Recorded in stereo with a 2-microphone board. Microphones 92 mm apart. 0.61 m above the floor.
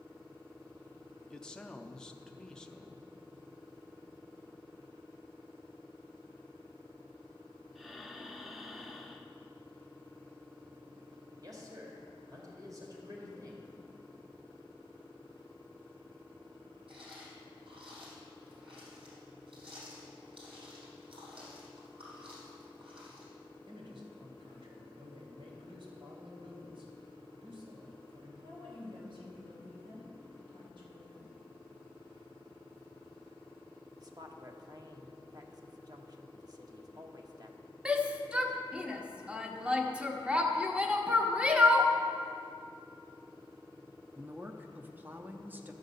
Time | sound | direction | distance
1.3 | a man speaking | 10° left (ahead or behind) | 0.6 m
7.8 | breathing | centre (ahead or behind) | 0.7 m
11.4 | a man speaking | 40° right (ahead or behind) | 1.9 m
16.9 | chewing | 70° right (ahead or behind) | 4 m
23.7 | a man speaking | 70° right (ahead or behind) | 2.5 m
28.4 | a woman speaking | 70° right (ahead or behind) | 3.5 m
34.0 | a woman speaking | 45° right (ahead or behind) | 0.9 m
37.9 | a shout | 15° right (ahead or behind) | 1.0 m
44.1 | a woman speaking | 20° right (ahead or behind) | 0.6 m